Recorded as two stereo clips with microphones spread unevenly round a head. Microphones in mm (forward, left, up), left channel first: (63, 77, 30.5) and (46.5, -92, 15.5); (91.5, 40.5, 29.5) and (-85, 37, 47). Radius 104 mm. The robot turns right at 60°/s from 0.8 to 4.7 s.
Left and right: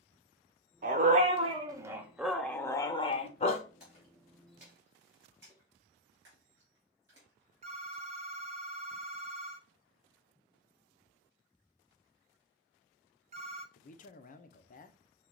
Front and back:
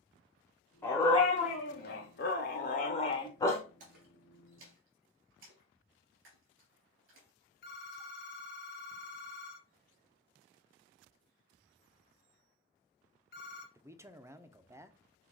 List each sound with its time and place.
0.8 s a dog barking: 85° right, 0.7 m; by 3.6 s 85° left, 0.7 m
3.8 s a splash: 140° left, 2.5 m; by 8.1 s 170° right, 2.5 m
7.6 s a phone ringing: 40° right, 0.9 m
13.8 s a man speaking: 105° left, 0.6 m